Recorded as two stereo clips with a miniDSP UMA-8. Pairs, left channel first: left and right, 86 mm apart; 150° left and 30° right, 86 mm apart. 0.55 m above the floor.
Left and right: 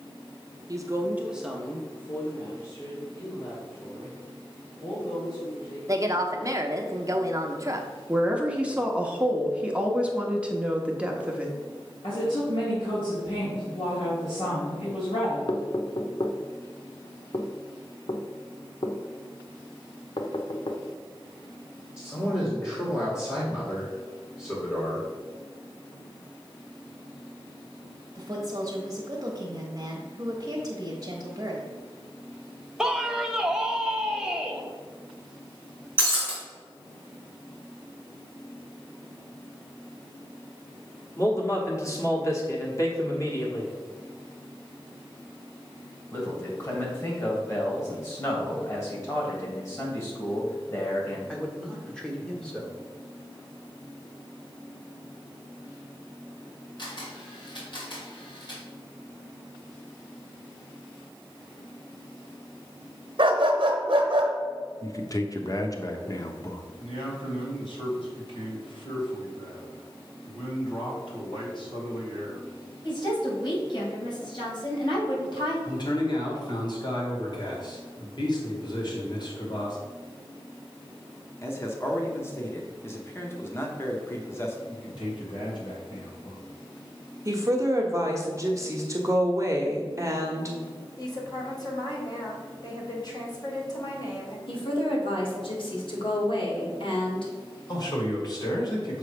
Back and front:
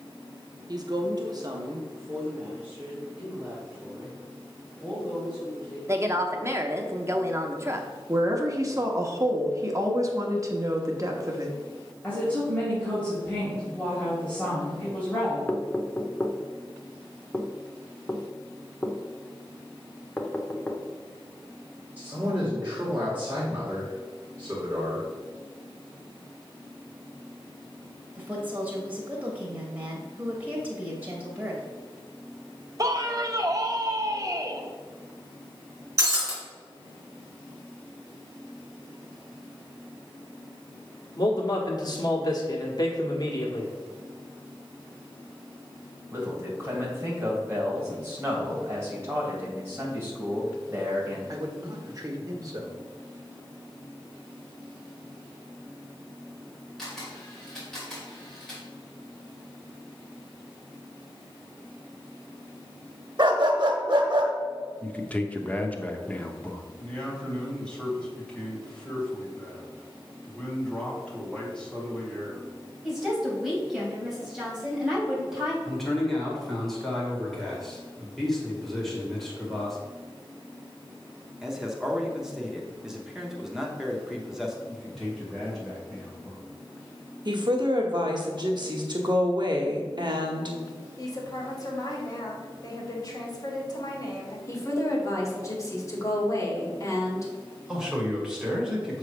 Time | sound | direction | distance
0.7 | a woman speaking | 55° right | 0.9 m
5.9 | a woman speaking | 65° right | 0.8 m
8.1 | a woman speaking | 20° right | 1.0 m
12.0 | a woman speaking | 75° left | 2.5 m
15.5 | knocking | 80° left | 0.7 m
22.0 | a man speaking | 35° left | 1.9 m
28.1 | a woman speaking | 90° right | 1.2 m
32.8 | a man speaking | 10° right | 0.8 m
36.0 | breaking glass | 30° left | 3 m
41.2 | a man speaking | 135° left | 1.6 m
46.1 | a man speaking | 35° left | 2.5 m
51.3 | a man speaking | 10° left | 1.5 m
56.8 | a camera shutter | 65° left | 2.5 m
63.2 | a dog barking | 65° right | 1.1 m
64.8 | a man speaking | 85° left | 0.8 m
66.8 | a man speaking | 70° left | 2.5 m
72.8 | a woman speaking | 55° left | 3 m
75.7 | a man speaking | 60° left | 1.9 m
81.4 | a man speaking | 50° left | 0.8 m
84.7 | a man speaking | 60° left | 2.5 m
87.2 | a woman speaking | 40° right | 1.3 m
91.0 | a woman speaking | 120° left | 2.0 m
94.5 | a woman speaking | 100° left | 1.8 m
97.7 | a man speaking | 50° left | 2 m